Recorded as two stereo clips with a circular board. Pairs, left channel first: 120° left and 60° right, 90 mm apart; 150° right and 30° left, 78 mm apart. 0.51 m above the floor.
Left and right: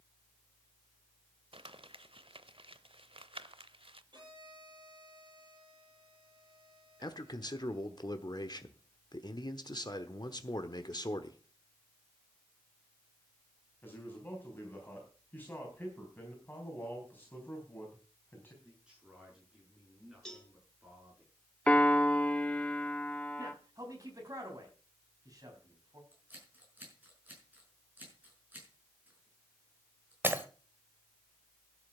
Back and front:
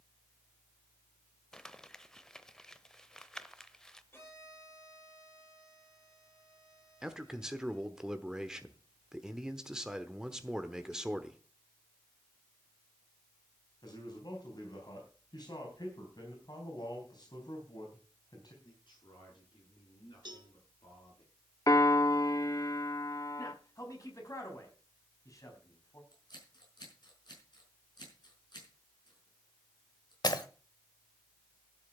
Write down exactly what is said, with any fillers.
After considerable deliberation, the Indians decided once more to make a sortie. As he was about to leave the hut, he saw a paper pinned upon the wall with a sliver of wood, and t- He tried to give me nothing but bargain. Now, help me keep the crowd away, he shouted at me before.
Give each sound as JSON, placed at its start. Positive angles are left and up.
{"t": 1.5, "sound": "crumpling", "azimuth_deg": -70, "distance_m": 0.7}
{"t": 4.1, "sound": "a violin", "azimuth_deg": -95, "distance_m": 7.5}
{"t": 7.0, "sound": "a man speaking", "azimuth_deg": 110, "distance_m": 1.1}
{"t": 13.8, "sound": "a man speaking", "azimuth_deg": -170, "distance_m": 4.0}
{"t": 18.6, "sound": "a man speaking", "azimuth_deg": -140, "distance_m": 6.5}
{"t": 20.2, "sound": "a cowbell", "azimuth_deg": 35, "distance_m": 1.8}
{"t": 21.7, "sound": "a piano", "azimuth_deg": -170, "distance_m": 0.6}
{"t": 23.4, "sound": "a man speaking", "azimuth_deg": -105, "distance_m": 4.5}
{"t": 26.1, "sound": "scissors", "azimuth_deg": -130, "distance_m": 5.5}
{"t": 30.2, "sound": "breaking glass", "azimuth_deg": -125, "distance_m": 1.2}